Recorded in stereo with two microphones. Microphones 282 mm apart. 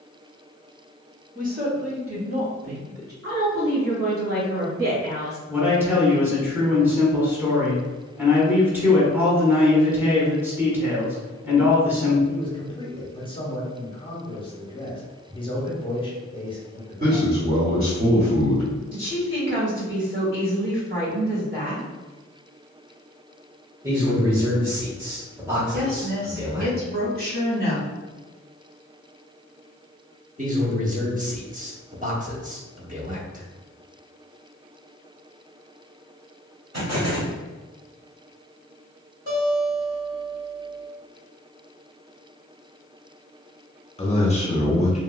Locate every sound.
1.4 s a woman speaking: 25° right (ahead or behind), 0.8 m; by 3.1 s 55° right (ahead or behind), 2.5 m
3.2 s a woman speaking: 50° right (ahead or behind), 1.6 m
5.5 s a man speaking: 5° right (ahead or behind), 1.1 m
12.3 s a man speaking: 15° left (ahead or behind), 0.8 m
17.0 s a man speaking: 30° right (ahead or behind), 1.5 m
18.9 s a woman speaking: 40° right (ahead or behind), 1.8 m
23.8 s a man speaking: 10° right (ahead or behind), 1.3 m
25.7 s a woman speaking: 30° right (ahead or behind), 1.7 m
30.4 s a man speaking: 25° right (ahead or behind), 0.8 m
36.7 s an explosion: 60° right (ahead or behind), 1.3 m
39.3 s a guitar: 30° right (ahead or behind), 1.9 m
44.0 s a man speaking: 20° left (ahead or behind), 0.8 m